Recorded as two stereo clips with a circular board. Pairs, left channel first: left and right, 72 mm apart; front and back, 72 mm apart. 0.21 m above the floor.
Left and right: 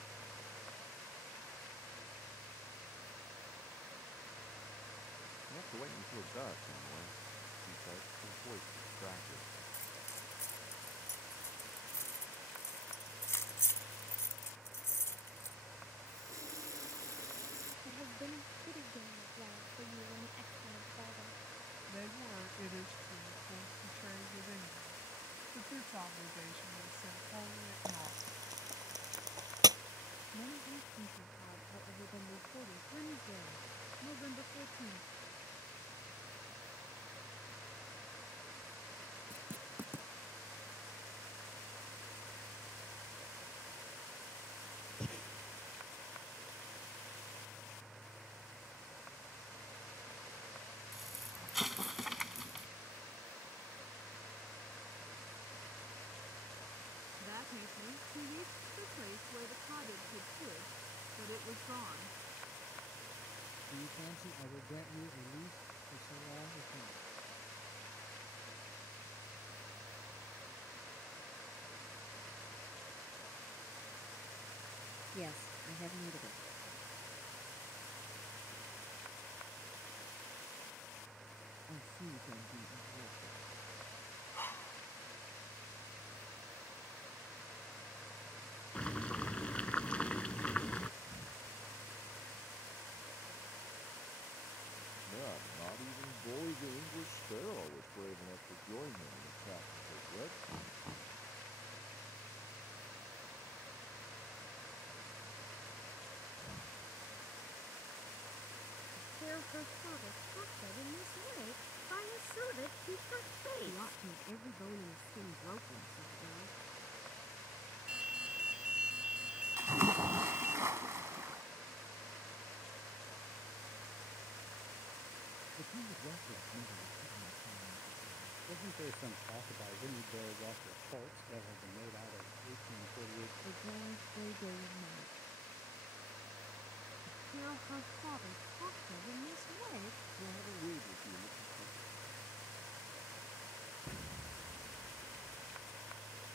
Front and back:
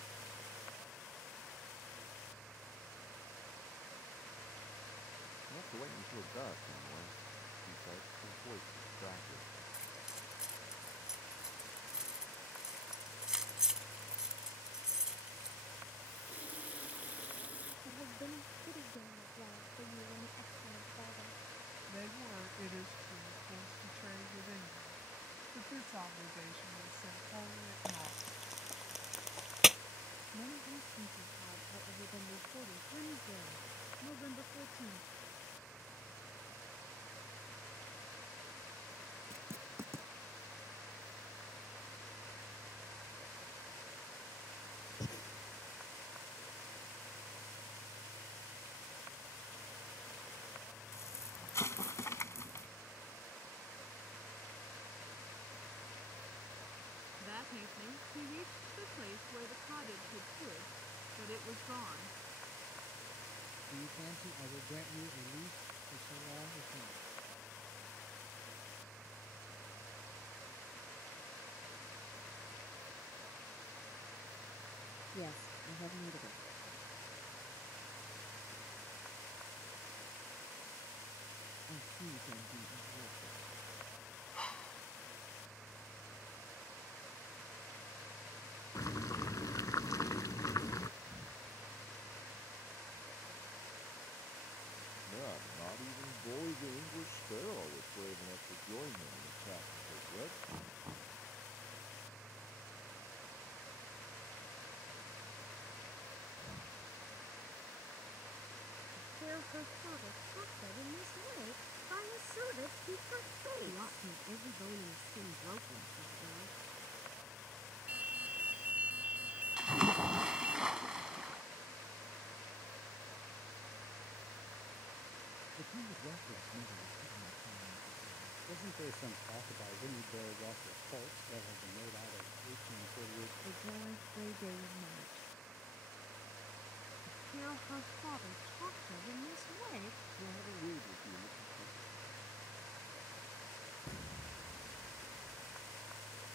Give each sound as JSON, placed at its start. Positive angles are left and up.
{"t": 5.5, "sound": "a man speaking", "azimuth_deg": 30}
{"t": 9.7, "sound": "keys jangling", "azimuth_deg": 105}
{"t": 16.1, "sound": "a running tap", "azimuth_deg": -115}
{"t": 17.9, "sound": "a woman speaking", "azimuth_deg": -30}
{"t": 21.9, "sound": "a woman speaking", "azimuth_deg": -135}
{"t": 27.9, "sound": "frying", "azimuth_deg": -95}
{"t": 30.3, "sound": "a woman speaking", "azimuth_deg": 65}
{"t": 32.9, "sound": "a woman speaking", "azimuth_deg": 35}
{"t": 39.3, "sound": "writing", "azimuth_deg": -140}
{"t": 45.0, "sound": "breathing", "azimuth_deg": 10}
{"t": 50.9, "sound": "an explosion", "azimuth_deg": -5}
{"t": 57.2, "sound": "a woman speaking", "azimuth_deg": -120}
{"t": 63.7, "sound": "a man speaking", "azimuth_deg": 80}
{"t": 75.1, "sound": "a woman speaking", "azimuth_deg": 5}
{"t": 81.7, "sound": "a woman speaking", "azimuth_deg": -40}
{"t": 84.3, "sound": "breathing", "azimuth_deg": 65}
{"t": 88.8, "sound": "boiling", "azimuth_deg": 20}
{"t": 91.0, "sound": "a thud", "azimuth_deg": 120}
{"t": 95.1, "sound": "a man speaking", "azimuth_deg": 45}
{"t": 100.5, "sound": "knocking", "azimuth_deg": 175}
{"t": 106.4, "sound": "a thud", "azimuth_deg": 5}
{"t": 109.0, "sound": "a woman speaking", "azimuth_deg": 140}
{"t": 113.7, "sound": "a woman speaking", "azimuth_deg": 150}
{"t": 117.9, "sound": "an alarm", "azimuth_deg": -150}
{"t": 119.6, "sound": "a splash", "azimuth_deg": -105}
{"t": 125.6, "sound": "a man speaking", "azimuth_deg": 95}
{"t": 128.5, "sound": "a man speaking", "azimuth_deg": -30}
{"t": 133.4, "sound": "a woman speaking", "azimuth_deg": 90}
{"t": 137.1, "sound": "a woman speaking", "azimuth_deg": -85}
{"t": 140.2, "sound": "a man speaking", "azimuth_deg": 20}
{"t": 143.9, "sound": "an explosion", "azimuth_deg": 25}